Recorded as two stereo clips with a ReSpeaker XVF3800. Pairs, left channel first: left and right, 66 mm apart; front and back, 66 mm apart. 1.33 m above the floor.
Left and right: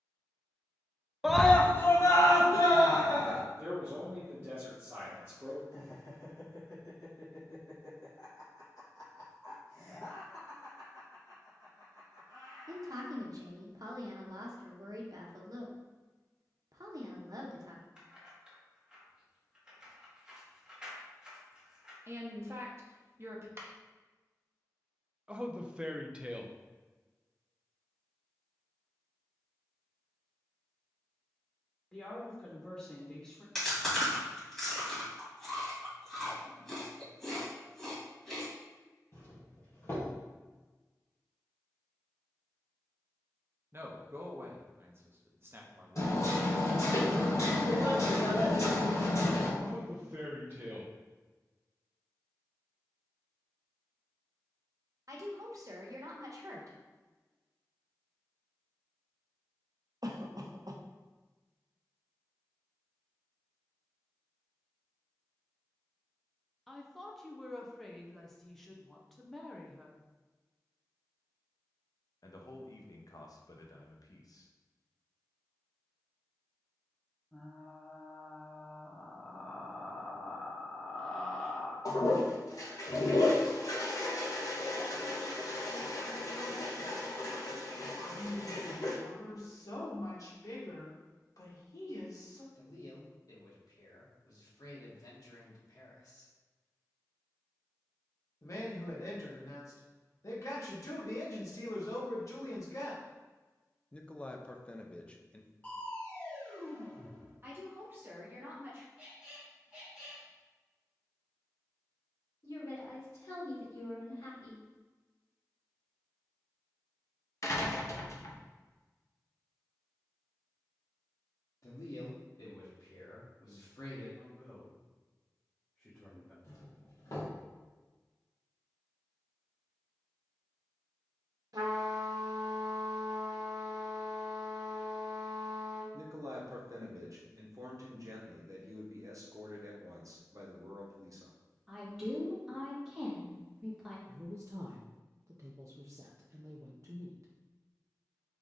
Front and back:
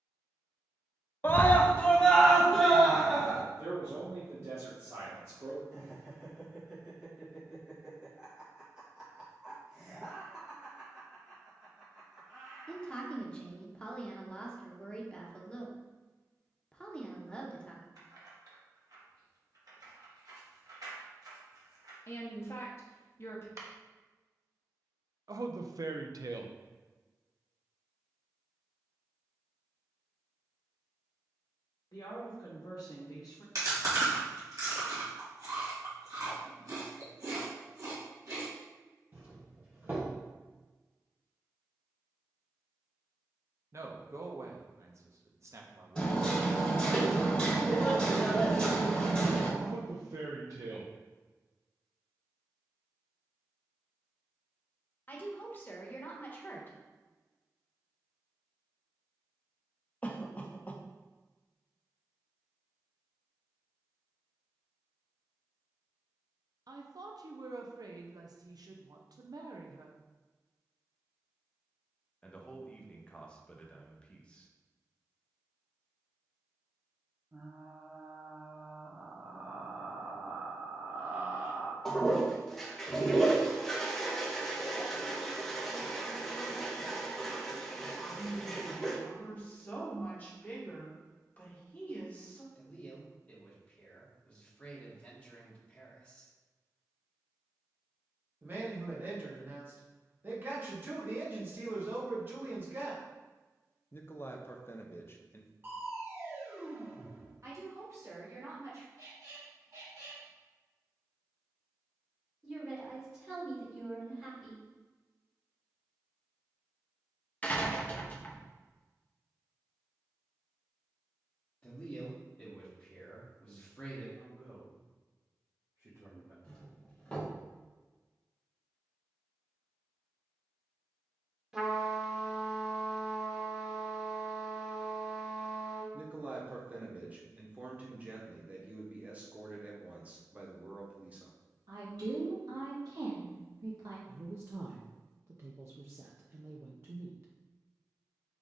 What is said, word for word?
Astronauta! There was only the desert silence, bro. I'm talking with Jamie. Pollyanna lost her worried, baffled look. Pollyanna loved to talk. And in fact, your op- Oh, the fairy tale. The art of conversing makes for... No, go away, I insisted, snapping my whip. Oh, the fairy tale. I do hope, sir, you're not much hurt. I thought you were afraid lest he should want to marry her. And the whole evening cost but a dime apiece. You're so much bigger, but he is so... To Leo, it would appear, was afraid of venturing to Paris. The man who had entered announced, "They've captured two of the engine stealers over at Julian's Gap." Nikolai Parfenovich and... I do hope, sir, you're not much... Your red eyes tell me that you are unhappy. To Leo, it would appear, was afraid of... Now go. She turned back. Nikolai Parfenovich informed him gently that he would be escorted at once by the rural police officer. I do, I can, replied. When it was time, the tables were set, and they went to meet.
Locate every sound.
1.2 s a scream: 5° right, 0.5 m; by 3.4 s 90° left, 1.4 m
3.6 s a man speaking: 145° right, 1.3 m
5.7 s laughter: 100° left, 1.4 m
12.7 s a woman speaking: 75° right, 0.9 m
18.0 s keys jangling: 165° right, 1.2 m
22.1 s a woman speaking: 45° right, 0.9 m
23.6 s a clap: 140° right, 0.8 m
25.3 s a man speaking: 160° right, 0.5 m
31.9 s a woman speaking: 15° left, 0.9 m
33.5 s chewing: 175° left, 2.0 m
39.1 s a doorbell: 130° left, 1.5 m
43.7 s a man speaking: 140° right, 0.8 m
46.0 s hammering: 75° left, 1.7 m
49.6 s a man speaking: 145° right, 0.6 m
55.1 s a woman speaking: 60° right, 1.1 m
60.0 s a cough: 70° right, 0.7 m
66.7 s a woman speaking: 175° left, 0.5 m
72.2 s a man speaking: 75° left, 0.8 m
77.3 s frying: 160° left, 0.9 m
81.8 s a toilet flushing: 85° left, 0.9 m
88.0 s a woman speaking: 65° left, 1.4 m
92.5 s a man speaking: 75° left, 1.4 m
98.4 s a man speaking: 125° left, 1.3 m
103.9 s a man speaking: 30° left, 0.5 m
105.6 s crushing: 145° left, 1.5 m
107.4 s a woman speaking: 140° right, 1.5 m
109.0 s a squeak: 160° right, 1.8 m
112.4 s a woman speaking: 95° left, 1.8 m
117.4 s a door slam: 60° left, 0.8 m
121.6 s a man speaking: 65° left, 1.2 m
124.2 s a man speaking: 165° left, 1.7 m
126.4 s a doorbell: 75° left, 1.5 m
131.5 s a trumpet: 100° right, 0.9 m
135.9 s a man speaking: 115° right, 1.0 m
141.7 s a woman speaking: 175° right, 1.7 m
144.1 s a man speaking: 125° right, 0.6 m